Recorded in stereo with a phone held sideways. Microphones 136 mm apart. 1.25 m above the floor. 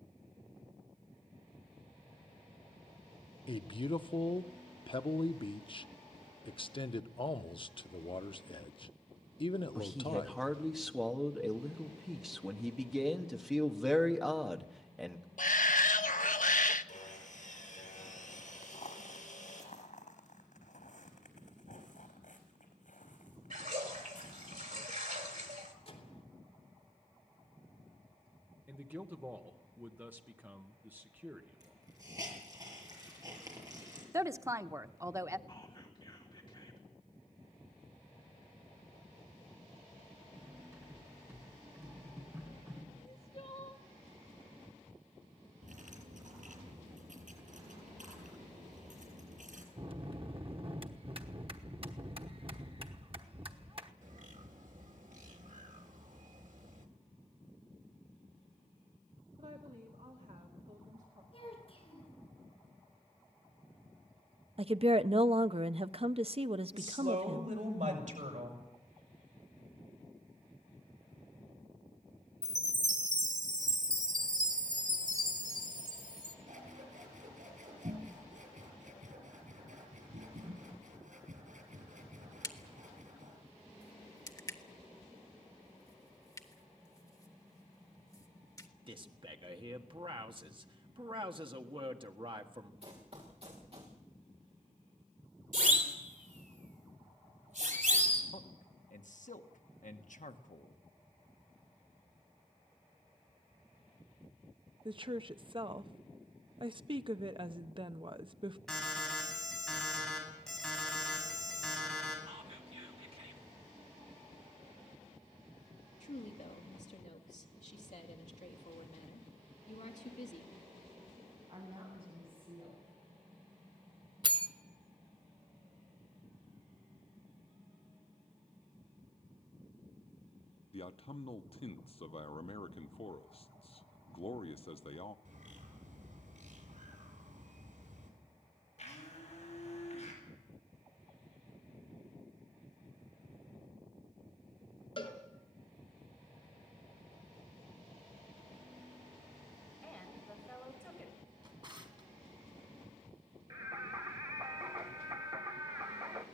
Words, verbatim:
A beautiful, pebbly beach extended almost to the water's edge. Even at low tide, he had hardly swallowed a little piece when he began to feel very odd and and the guilt of all would thus become the security of all. So does Kleinworth, although at I could bear it no longer and have come to see what has become Slow of him. Little mud turtle. This beggar here browses. Browses a word derived from silk and charcoal. The church itself, I speak of it as it then was, before. Truly though, Mister Noakes, she said in a straightforward manner, you are too busy. Our mountains will seal. The autumnal tints of our American forests, glorious as they are. And the fellow took it.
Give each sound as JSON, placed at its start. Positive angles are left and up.
{"t": 3.5, "sound": "a man speaking", "side_deg": 40, "distance_m": 0.7}
{"t": 9.8, "sound": "a man speaking", "side_deg": -5, "distance_m": 1.3}
{"t": 15.4, "sound": "a shout", "side_deg": 80, "distance_m": 0.9}
{"t": 16.9, "sound": "sawing", "side_deg": 70, "distance_m": 9.0}
{"t": 18.6, "sound": "footsteps", "side_deg": 60, "distance_m": 2.5}
{"t": 23.5, "sound": "a splash", "side_deg": -85, "distance_m": 3.5}
{"t": 25.9, "sound": "a microwave", "side_deg": 50, "distance_m": 3.0}
{"t": 28.7, "sound": "a man speaking", "side_deg": -15, "distance_m": 1.5}
{"t": 31.6, "sound": "a hiss", "side_deg": -25, "distance_m": 7.5}
{"t": 34.1, "sound": "a woman speaking", "side_deg": -20, "distance_m": 0.7}
{"t": 35.5, "sound": "whispering", "side_deg": 40, "distance_m": 2.0}
{"t": 40.4, "sound": "cutlery clinking", "side_deg": -20, "distance_m": 5.5}
{"t": 43.0, "sound": "crying", "side_deg": 45, "distance_m": 1.7}
{"t": 45.6, "sound": "cutlery clinking", "side_deg": -80, "distance_m": 7.5}
{"t": 49.8, "sound": "a bell", "side_deg": -45, "distance_m": 1.1}
{"t": 54.0, "sound": "a bird", "side_deg": -75, "distance_m": 2.0}
{"t": 59.4, "sound": "a woman speaking", "side_deg": -60, "distance_m": 1.9}
{"t": 61.3, "sound": "a child speaking", "side_deg": 45, "distance_m": 9.0}
{"t": 64.6, "sound": "a woman speaking", "side_deg": -50, "distance_m": 0.6}
{"t": 66.7, "sound": "a woman speaking", "side_deg": -70, "distance_m": 6.5}
{"t": 72.4, "sound": "a chime", "side_deg": -70, "distance_m": 2.0}
{"t": 76.5, "sound": "scissors", "side_deg": -75, "distance_m": 6.5}
{"t": 82.4, "sound": "a crack", "side_deg": 25, "distance_m": 1.4}
{"t": 88.9, "sound": "a man speaking", "side_deg": -40, "distance_m": 1.5}
{"t": 92.8, "sound": "running footsteps", "side_deg": -50, "distance_m": 6.5}
{"t": 95.5, "sound": "a siren", "side_deg": -90, "distance_m": 3.5}
{"t": 98.3, "sound": "a man speaking", "side_deg": 70, "distance_m": 1.3}
{"t": 104.8, "sound": "a woman speaking", "side_deg": -40, "distance_m": 0.6}
{"t": 108.7, "sound": "an alarm", "side_deg": 0, "distance_m": 8.5}
{"t": 112.3, "sound": "whispering", "side_deg": -50, "distance_m": 2.5}
{"t": 116.0, "sound": "a woman speaking", "side_deg": 65, "distance_m": 2.5}
{"t": 121.5, "sound": "a woman speaking", "side_deg": -40, "distance_m": 7.0}
{"t": 124.2, "sound": "a bell", "side_deg": -35, "distance_m": 1.3}
{"t": 130.7, "sound": "a man speaking", "side_deg": 45, "distance_m": 0.7}
{"t": 135.2, "sound": "a bird", "side_deg": -85, "distance_m": 6.0}
{"t": 138.8, "sound": "a blender", "side_deg": 55, "distance_m": 9.5}
{"t": 145.0, "sound": "a cowbell", "side_deg": 40, "distance_m": 4.0}
{"t": 149.8, "sound": "a woman speaking", "side_deg": 10, "distance_m": 6.0}
{"t": 151.4, "sound": "a drawer", "side_deg": -35, "distance_m": 2.5}
{"t": 153.5, "sound": "singing", "side_deg": -30, "distance_m": 1.7}